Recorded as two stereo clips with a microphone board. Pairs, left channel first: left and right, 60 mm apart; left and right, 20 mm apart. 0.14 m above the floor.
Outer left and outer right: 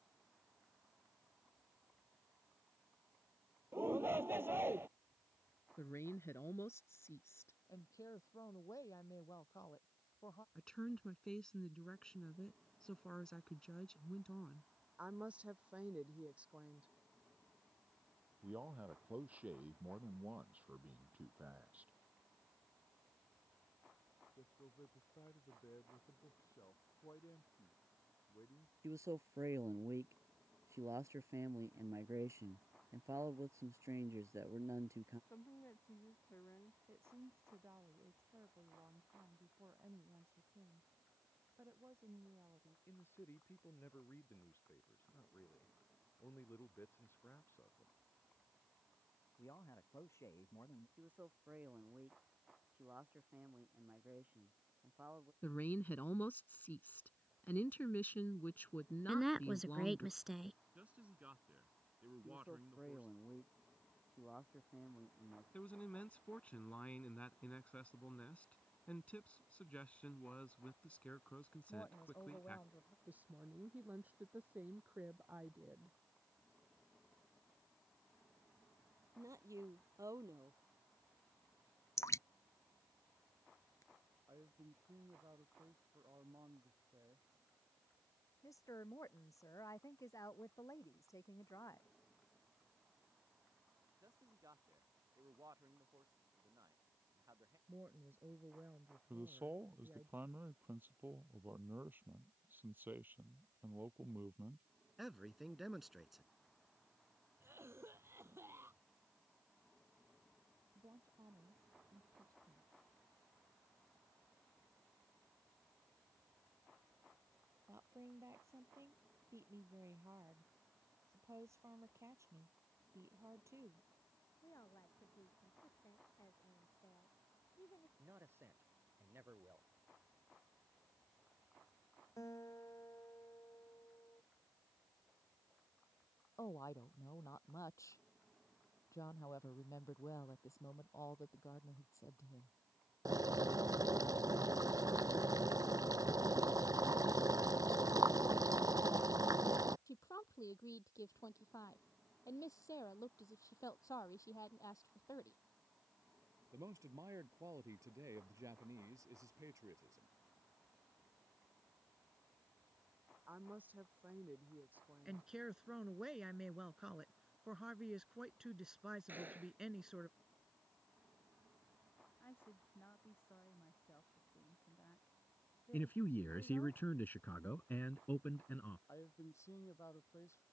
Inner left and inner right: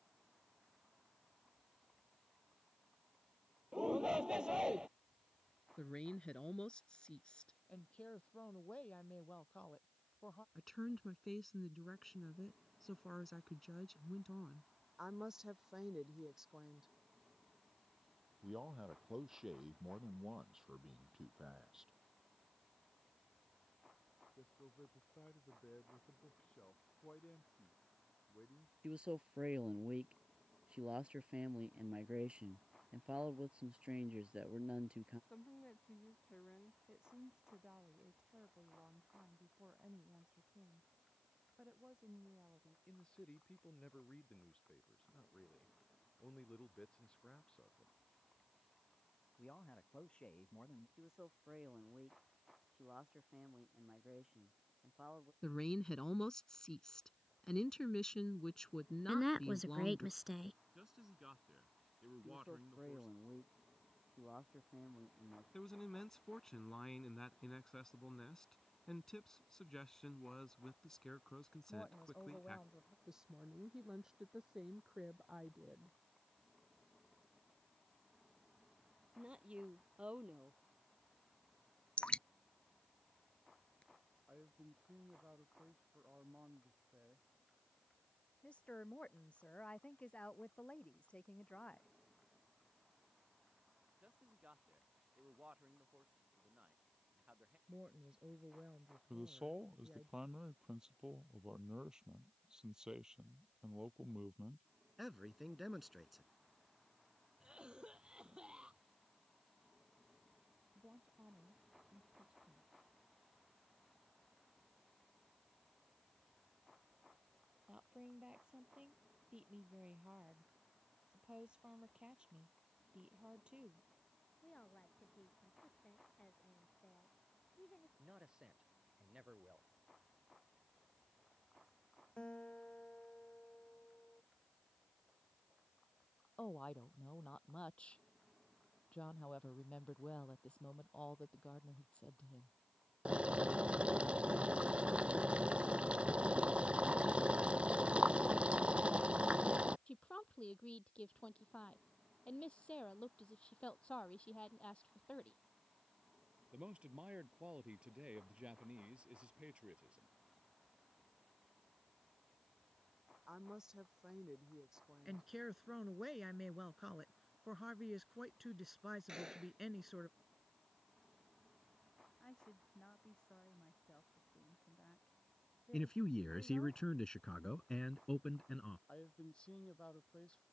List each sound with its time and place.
3.7 s a shout: 40° right (ahead or behind)
5.8 s a woman speaking: 50° left (ahead or behind)
7.7 s a woman speaking: 70° left (ahead or behind)
10.6 s a woman speaking: 10° left (ahead or behind)
15.0 s a woman speaking: 20° right (ahead or behind)
18.4 s a man speaking: 25° right (ahead or behind)
24.4 s a man speaking: 70° left (ahead or behind)
28.8 s a man speaking: 60° right (ahead or behind)
35.3 s a woman speaking: 45° left (ahead or behind)
36.9 s a woman speaking: 45° right (ahead or behind)
42.9 s a man speaking: 40° left (ahead or behind)
49.4 s a man speaking: 55° left (ahead or behind)
51.0 s a man speaking: 30° right (ahead or behind)
55.4 s a woman speaking: 30° left (ahead or behind)
59.1 s a woman speaking: 5° right (ahead or behind)
60.8 s a man speaking: 25° right (ahead or behind)
62.2 s a man speaking: 5° left (ahead or behind)
65.5 s a man speaking: 25° left (ahead or behind)
71.7 s a woman speaking: 35° left (ahead or behind)
73.1 s a woman speaking: 30° right (ahead or behind)
79.2 s a woman speaking: 65° right (ahead or behind)
82.0 s dripping: 65° left (ahead or behind)
84.3 s a man speaking: 80° right
88.4 s a woman speaking: 70° left (ahead or behind)
94.0 s a man speaking: 75° right (ahead or behind)
97.7 s a woman speaking: 40° right (ahead or behind)
99.1 s a man speaking: 35° right (ahead or behind)
105.0 s a man speaking: 5° right (ahead or behind)
107.4 s a cough: 45° right (ahead or behind)
110.8 s a woman speaking: 75° right (ahead or behind)
117.7 s a woman speaking: 55° right (ahead or behind)
124.4 s a woman speaking: 70° left (ahead or behind)
128.0 s a man speaking: 45° right (ahead or behind)
132.2 s a guitar: 65° left (ahead or behind)
136.4 s a woman speaking: 65° left (ahead or behind)
143.1 s boiling: 80° right
149.9 s a woman speaking: 70° left (ahead or behind)
156.5 s a man speaking: 65° right (ahead or behind)
163.3 s a woman speaking: 30° right (ahead or behind)
165.1 s a woman speaking: 10° right (ahead or behind)
169.1 s a gunshot: 35° right (ahead or behind)
172.2 s a woman speaking: 40° left (ahead or behind)
175.7 s a man speaking: 35° left (ahead or behind)
178.9 s a man speaking: 50° left (ahead or behind)